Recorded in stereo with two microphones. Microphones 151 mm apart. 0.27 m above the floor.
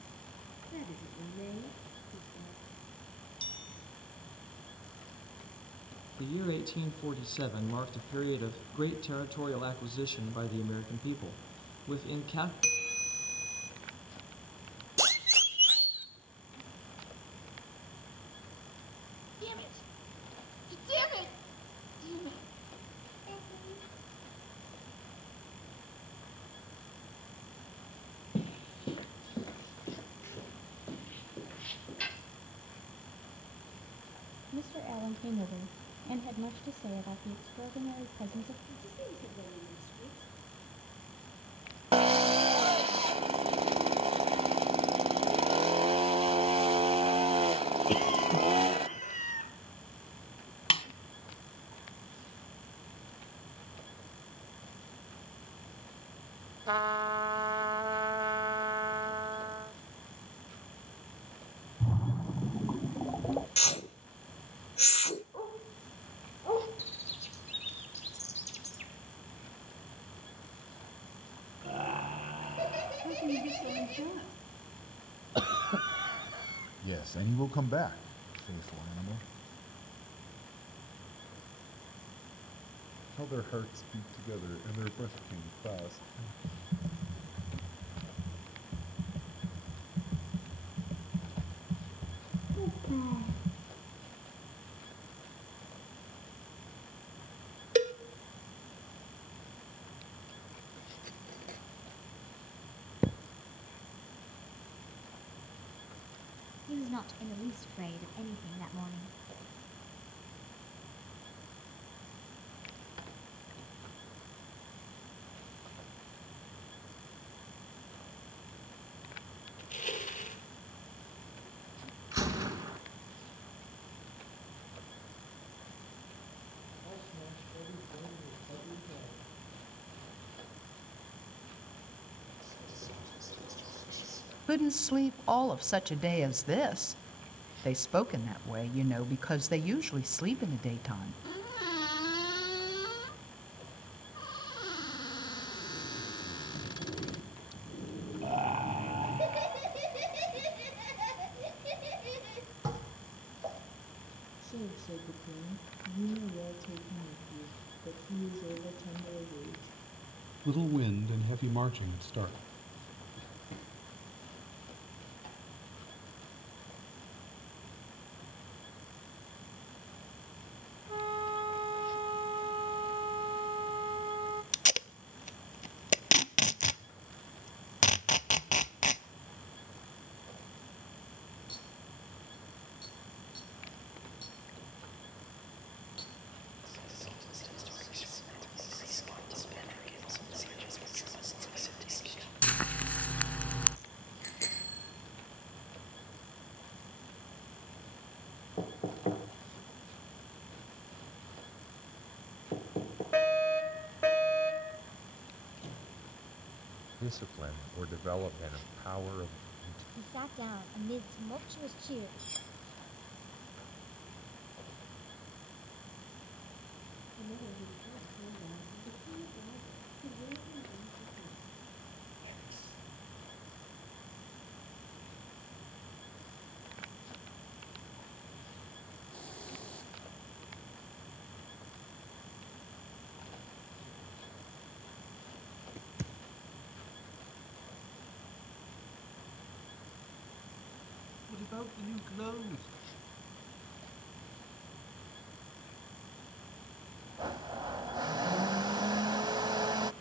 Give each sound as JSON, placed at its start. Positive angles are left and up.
{"t": 0.7, "sound": "a woman speaking", "side_deg": 75, "distance_m": 3.0}
{"t": 3.4, "sound": "a chime", "side_deg": 35, "distance_m": 3.0}
{"t": 6.2, "sound": "a man speaking", "side_deg": 35, "distance_m": 3.0}
{"t": 12.6, "sound": "a bell", "side_deg": 0, "distance_m": 3.0}
{"t": 15.0, "sound": "a siren", "side_deg": -20, "distance_m": 2.0}
{"t": 19.4, "sound": "a shout", "side_deg": 30, "distance_m": 2.5}
{"t": 23.3, "sound": "a child speaking", "side_deg": 75, "distance_m": 5.5}
{"t": 28.4, "sound": "footsteps", "side_deg": 50, "distance_m": 1.5}
{"t": 34.5, "sound": "a woman speaking", "side_deg": -40, "distance_m": 1.9}
{"t": 38.7, "sound": "a woman speaking", "side_deg": 55, "distance_m": 7.5}
{"t": 41.9, "sound": "a drill", "side_deg": -45, "distance_m": 1.6}
{"t": 47.9, "sound": "a cough", "side_deg": 60, "distance_m": 2.5}
{"t": 50.7, "sound": "a snare drum", "side_deg": 40, "distance_m": 1.3}
{"t": 56.7, "sound": "a trumpet", "side_deg": -30, "distance_m": 0.6}
{"t": 61.8, "sound": "a splash", "side_deg": 15, "distance_m": 0.6}
{"t": 63.6, "sound": "a whoosh", "side_deg": 45, "distance_m": 0.5}
{"t": 65.3, "sound": "a dog barking", "side_deg": 40, "distance_m": 5.5}
{"t": 66.8, "sound": "a bird", "side_deg": 50, "distance_m": 4.5}
{"t": 71.6, "sound": "laughter", "side_deg": -45, "distance_m": 3.5}
{"t": 73.0, "sound": "a woman speaking", "side_deg": -65, "distance_m": 3.0}
{"t": 75.3, "sound": "a cough", "side_deg": -30, "distance_m": 1.1}
{"t": 76.8, "sound": "a man speaking", "side_deg": 35, "distance_m": 1.3}
{"t": 83.2, "sound": "a man speaking", "side_deg": 25, "distance_m": 1.7}
{"t": 86.4, "sound": "typing on a keyboard", "side_deg": -85, "distance_m": 2.5}
{"t": 92.5, "sound": "a child speaking", "side_deg": 50, "distance_m": 2.5}
{"t": 97.8, "sound": "a cowbell", "side_deg": -60, "distance_m": 1.3}
{"t": 101.0, "sound": "cutlery clinking", "side_deg": -75, "distance_m": 2.5}
{"t": 103.0, "sound": "a thud", "side_deg": 0, "distance_m": 0.7}
{"t": 106.7, "sound": "a woman speaking", "side_deg": 0, "distance_m": 2.5}
{"t": 113.0, "sound": "tapping", "side_deg": -35, "distance_m": 2.5}
{"t": 119.6, "sound": "crushing", "side_deg": 65, "distance_m": 2.0}
{"t": 122.1, "sound": "a gunshot", "side_deg": -25, "distance_m": 3.5}
{"t": 126.8, "sound": "a man speaking", "side_deg": 45, "distance_m": 8.0}
{"t": 132.4, "sound": "whispering", "side_deg": -20, "distance_m": 5.5}
{"t": 134.5, "sound": "a woman speaking", "side_deg": -5, "distance_m": 1.5}
{"t": 141.2, "sound": "a squeak", "side_deg": 30, "distance_m": 0.9}
{"t": 146.5, "sound": "a sliding door", "side_deg": 70, "distance_m": 6.5}
{"t": 148.2, "sound": "laughter", "side_deg": -50, "distance_m": 2.5}
{"t": 152.6, "sound": "dishes clattering", "side_deg": -25, "distance_m": 7.0}
{"t": 154.4, "sound": "a woman speaking", "side_deg": 25, "distance_m": 5.5}
{"t": 160.4, "sound": "a man speaking", "side_deg": -45, "distance_m": 1.7}
{"t": 163.2, "sound": "a drawer", "side_deg": 50, "distance_m": 9.0}
{"t": 165.2, "sound": "tapping", "side_deg": 75, "distance_m": 5.5}
{"t": 170.9, "sound": "a flute", "side_deg": -40, "distance_m": 1.0}
{"t": 174.5, "sound": "tape being pulled", "side_deg": 60, "distance_m": 0.6}
{"t": 181.5, "sound": "a clink", "side_deg": 35, "distance_m": 5.5}
{"t": 186.7, "sound": "whispering", "side_deg": 0, "distance_m": 6.5}
{"t": 192.4, "sound": "frying", "side_deg": 10, "distance_m": 0.9}
{"t": 194.2, "sound": "a bicycle bell", "side_deg": 20, "distance_m": 5.5}
{"t": 198.6, "sound": "knocking", "side_deg": 55, "distance_m": 3.5}
{"t": 203.1, "sound": "a fire alarm", "side_deg": 15, "distance_m": 7.5}
{"t": 205.6, "sound": "a microwave", "side_deg": 50, "distance_m": 8.5}
{"t": 207.0, "sound": "a man speaking", "side_deg": -25, "distance_m": 0.9}
{"t": 210.0, "sound": "a woman speaking", "side_deg": -35, "distance_m": 1.1}
{"t": 212.2, "sound": "cutlery clinking", "side_deg": 5, "distance_m": 2.5}
{"t": 217.2, "sound": "a woman speaking", "side_deg": 45, "distance_m": 10.0}
{"t": 222.2, "sound": "whispering", "side_deg": -40, "distance_m": 5.0}
{"t": 229.1, "sound": "a hiss", "side_deg": 10, "distance_m": 5.5}
{"t": 235.8, "sound": "a crack", "side_deg": -20, "distance_m": 2.0}
{"t": 241.3, "sound": "a man speaking", "side_deg": 0, "distance_m": 3.0}
{"t": 247.2, "sound": "a blender", "side_deg": -30, "distance_m": 1.1}